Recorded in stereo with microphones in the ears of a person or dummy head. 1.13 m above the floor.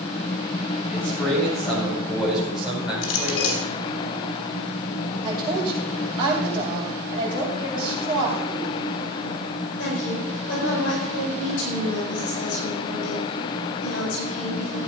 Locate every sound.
0.9 s a man speaking: 10° left (ahead or behind), 5.5 m; by 3.6 s 10° right (ahead or behind), 5 m
3.0 s a clink: 75° left (ahead or behind), 3 m
5.2 s a woman speaking: 25° right (ahead or behind), 6.5 m
9.8 s a woman speaking: 65° left (ahead or behind), 7 m